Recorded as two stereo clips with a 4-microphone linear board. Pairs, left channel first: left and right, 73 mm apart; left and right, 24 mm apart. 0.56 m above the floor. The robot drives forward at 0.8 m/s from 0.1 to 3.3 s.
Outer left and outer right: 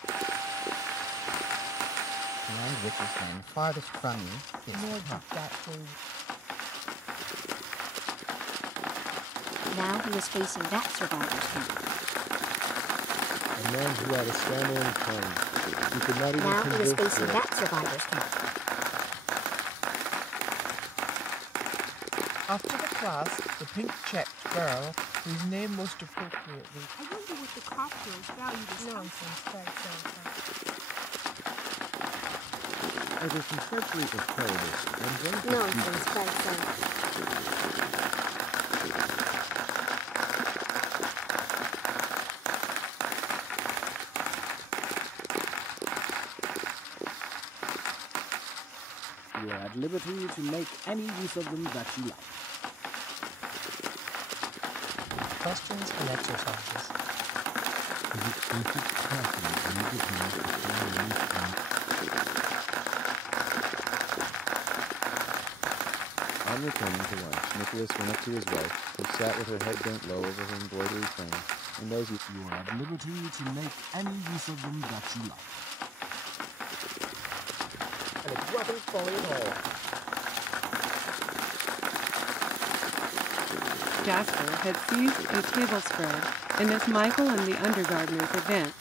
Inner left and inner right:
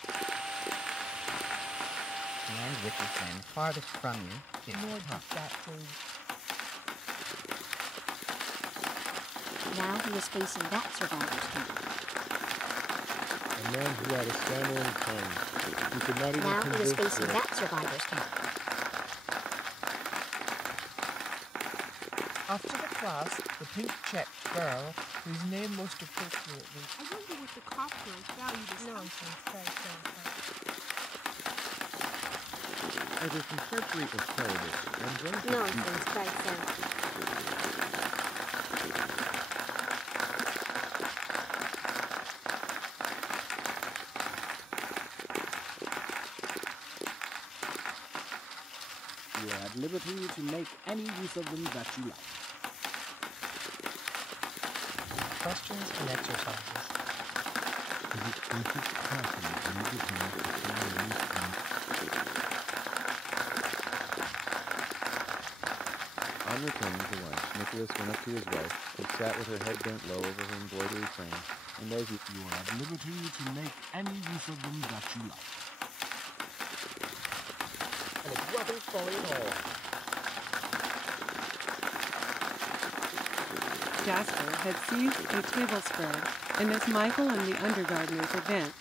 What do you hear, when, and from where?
2.5 s a man speaking: 70° left (ahead or behind)
4.7 s a woman speaking: 45° right (ahead or behind)
9.7 s a woman speaking: centre (ahead or behind)
13.6 s a man speaking: 50° left (ahead or behind)
16.4 s a woman speaking: 30° left (ahead or behind)
22.5 s a woman speaking: 10° left (ahead or behind)
27.0 s a woman speaking: 35° left (ahead or behind)
28.8 s a woman speaking: 45° left (ahead or behind)
33.2 s a man speaking: 80° left
35.4 s a woman speaking: 55° left (ahead or behind)
49.4 s a man speaking: 25° left (ahead or behind)
55.4 s a man speaking: 55° right (ahead or behind)
58.1 s a man speaking: 5° right (ahead or behind)
66.4 s a man speaking: 75° left (ahead or behind)
72.3 s a man speaking: 55° right (ahead or behind)
78.2 s a man speaking: 35° left (ahead or behind)
84.0 s a woman speaking: 10° right (ahead or behind)